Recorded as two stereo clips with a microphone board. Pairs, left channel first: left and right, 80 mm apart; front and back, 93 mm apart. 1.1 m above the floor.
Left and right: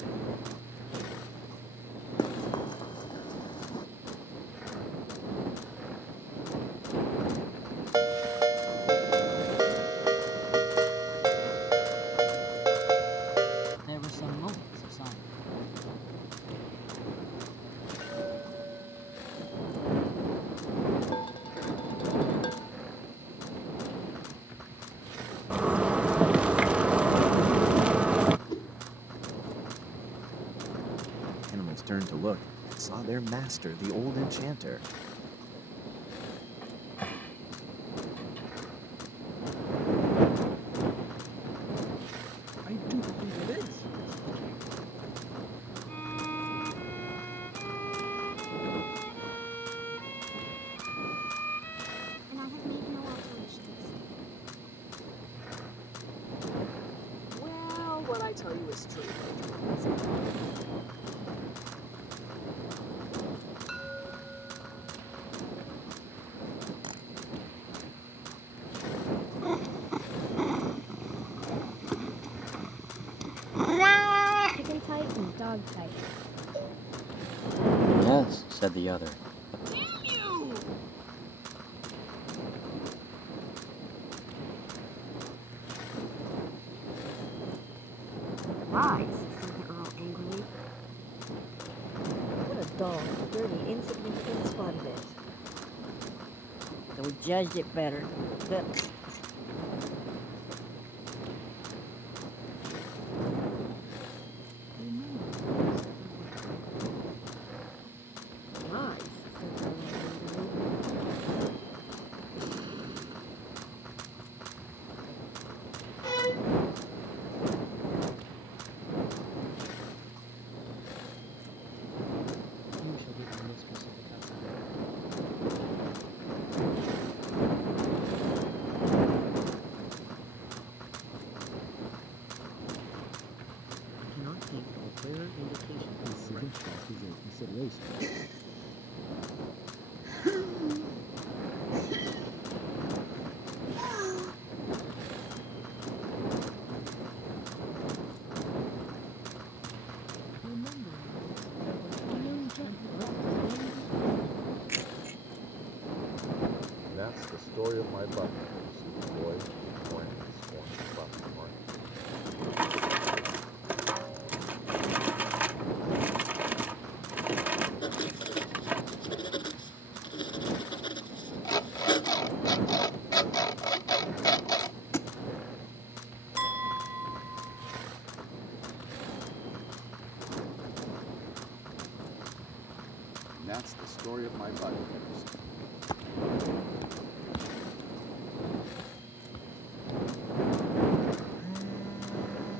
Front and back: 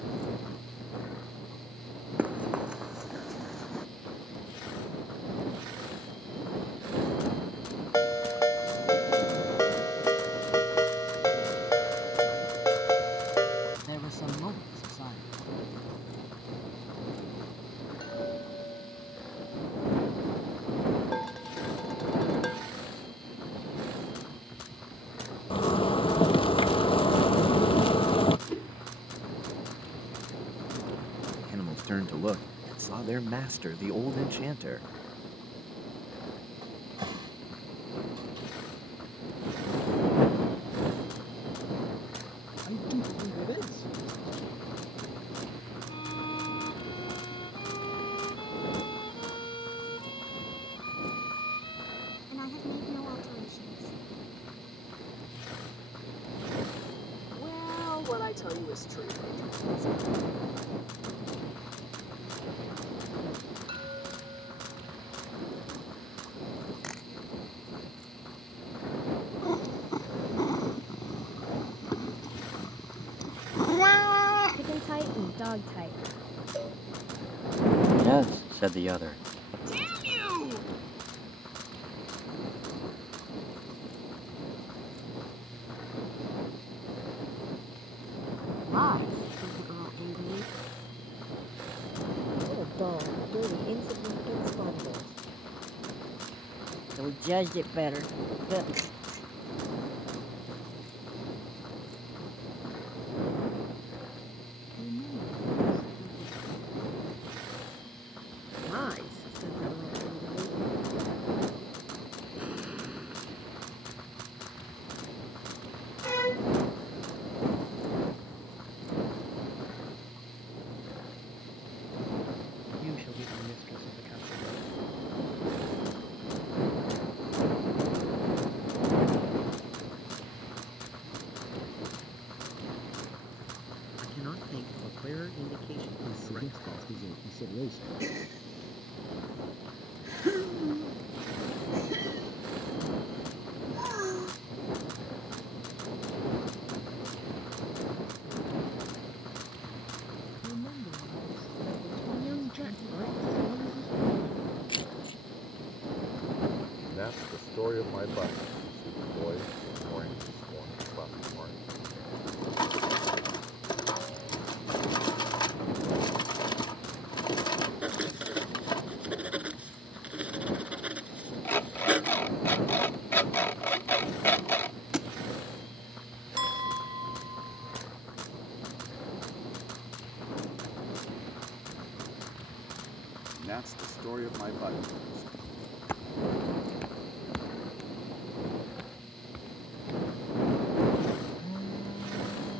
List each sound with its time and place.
2.2 s running footsteps: 110° left; by 3.9 s 80° left
7.9 s a ringtone: 55° right
13.9 s a man speaking: 50° left
18.0 s a chime: 30° right
21.1 s dishes clattering: 85° left
25.5 s a zipper: 15° right
28.5 s a whoosh: 70° left
31.4 s a man speaking: 120° right
36.6 s a cupboard door: 160° left
42.6 s a man speaking: 25° right
45.9 s a violin: 25° left
52.3 s a woman speaking: 50° right
57.3 s a woman speaking: 50° left
63.7 s a chime: 175° right
66.8 s a camera shutter: 85° right
69.4 s a cat meowing: 5° right
74.5 s a woman speaking: 110° right
76.5 s a cowbell: 95° right
78.0 s a man speaking: 110° left
79.7 s a shout: 100° right
88.6 s a woman speaking: 150° right
92.5 s a woman speaking: 175° left
97.0 s a man speaking: 130° left
98.7 s keys jangling: 130° left
104.8 s a woman speaking: 35° right
108.6 s a woman speaking: 95° left
112.4 s an explosion: 105° right
116.0 s a violin: 60° left
122.8 s a man speaking: 105° right
134.0 s a man speaking: 80° right
136.1 s a man speaking: 45° left
138.0 s a gasp: 130° right
150.4 s a woman speaking: 20° left
152.1 s a woman speaking: 95° left
154.7 s keys jangling: 30° right
156.8 s a man speaking: 65° right
162.1 s a drawer: 25° right
167.8 s writing: 105° left
171.4 s an alarm clock: 60° left
174.9 s a thud: 105° left
176.4 s a clink: 150° right
183.3 s a man speaking: 120° right
185.3 s footsteps: 60° left; by 191.2 s 110° left
191.3 s a phone buzzing: 30° left